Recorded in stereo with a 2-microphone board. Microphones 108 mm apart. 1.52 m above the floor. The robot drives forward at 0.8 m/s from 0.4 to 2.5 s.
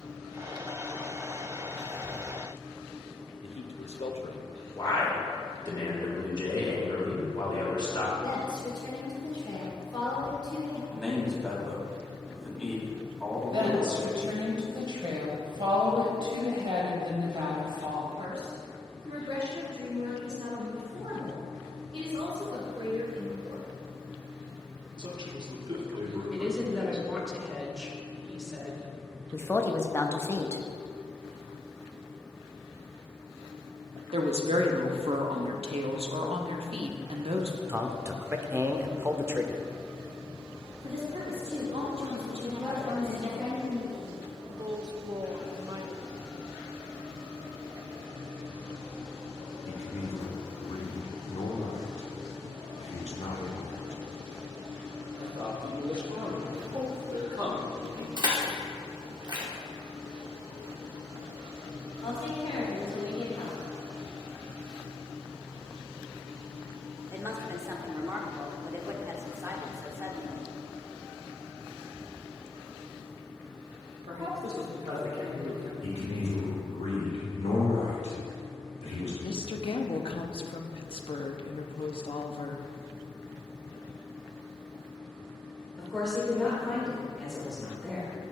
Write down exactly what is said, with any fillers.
Why? Demanded the blue jay angrily while the others stopped. Yes, returning to the trail. Follow it to him. Name is Bedlow. Indeed, all the Yes, returning to the trail. Follow it to the head of the Nevada Fall First. The regression of dream work is not only formal, it is also of greater import. Such as the fifth labor. It isn't that I want to hedge, he said. He thought he was about to faint. There was very little fur on their tails or on their feet, and those... Tom took a quick aim and pulled the trigger. For this purpose, too, all the constitute blood from his neck and gold floor of the mind. Between breathe no life, she is not alive. I thought you were strong. Oh, come. I'll take care of you until we get home. It must have been something remarkable, but it wouldn't have subsided so suddenly. Perhaps this is because I can't move. He can neither read nor write. He was... Mister Gamble comes from Pittsburgh, interposed Oliver. Of course, he did not find it, as it was not there.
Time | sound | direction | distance
3.4 | a man speaking | 70° left (ahead or behind) | 0.7 m
4.8 | a man speaking | 40° left (ahead or behind) | 1.6 m
8.2 | a woman speaking | 35° left (ahead or behind) | 1.1 m
10.9 | a man speaking | 5° right (ahead or behind) | 2.5 m
13.5 | a woman speaking | 50° right (ahead or behind) | 1.5 m
18.2 | a woman speaking | 60° right (ahead or behind) | 1.4 m
25.0 | a man speaking | 50° right (ahead or behind) | 1.1 m
26.3 | a woman speaking | 5° right (ahead or behind) | 1.4 m
29.3 | a woman speaking | 25° left (ahead or behind) | 0.5 m
34.1 | a woman speaking | 65° right (ahead or behind) | 0.7 m
37.7 | a man speaking | 25° right (ahead or behind) | 0.5 m
40.8 | a woman speaking | 60° right (ahead or behind) | 1.1 m
42.4 | a woman speaking | 5° right (ahead or behind) | 1.9 m
44.5 | a woman speaking | 40° right (ahead or behind) | 0.5 m
49.7 | a man speaking | 90° left | 0.9 m
55.2 | a man speaking | 50° right (ahead or behind) | 1.2 m
58.2 | crushing | 45° right (ahead or behind) | 1.2 m
62.0 | a woman speaking | 55° left (ahead or behind) | 1.3 m
67.1 | a woman speaking | 25° right (ahead or behind) | 0.7 m
74.1 | a man speaking | 70° right (ahead or behind) | 1.3 m
75.8 | a man speaking | 80° left | 1.6 m
79.2 | a woman speaking | 60° left (ahead or behind) | 0.6 m
85.8 | a woman speaking | 5° left (ahead or behind) | 1.1 m